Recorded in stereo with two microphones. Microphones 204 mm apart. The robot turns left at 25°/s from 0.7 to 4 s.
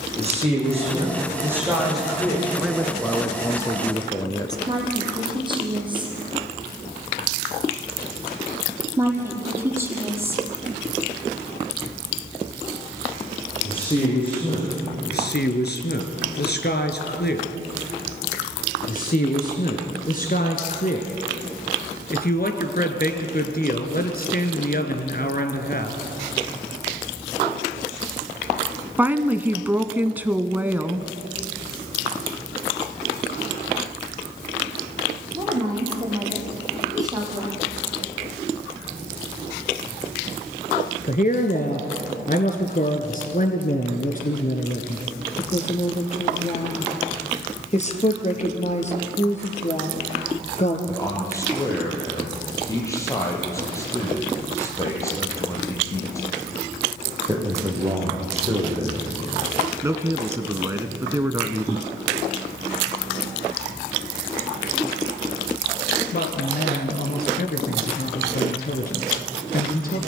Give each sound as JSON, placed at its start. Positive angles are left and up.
{"t": 0.2, "sound": "a man speaking", "azimuth_deg": -150, "distance_m": 8.5}
{"t": 2.6, "sound": "a man speaking", "azimuth_deg": -170, "distance_m": 1.5}
{"t": 4.7, "sound": "a woman speaking", "side_deg": -25, "distance_m": 5.0}
{"t": 9.0, "sound": "a woman speaking", "side_deg": -15, "distance_m": 4.5}
{"t": 13.6, "sound": "a man speaking", "side_deg": 25, "distance_m": 6.5}
{"t": 15.1, "sound": "a man speaking", "side_deg": 55, "distance_m": 2.5}
{"t": 18.9, "sound": "a man speaking", "side_deg": 45, "distance_m": 2.0}
{"t": 22.1, "sound": "a man speaking", "side_deg": 50, "distance_m": 2.5}
{"t": 29.0, "sound": "a woman speaking", "side_deg": -10, "distance_m": 1.0}
{"t": 35.3, "sound": "a woman speaking", "side_deg": -20, "distance_m": 8.0}
{"t": 41.1, "sound": "a man speaking", "side_deg": 45, "distance_m": 1.8}
{"t": 45.4, "sound": "a woman speaking", "side_deg": 35, "distance_m": 3.0}
{"t": 50.9, "sound": "a man speaking", "side_deg": 15, "distance_m": 5.0}
{"t": 57.3, "sound": "a man speaking", "side_deg": -15, "distance_m": 7.0}
{"t": 59.8, "sound": "a man speaking", "side_deg": -15, "distance_m": 1.4}
{"t": 66.1, "sound": "a man speaking", "side_deg": 50, "distance_m": 2.5}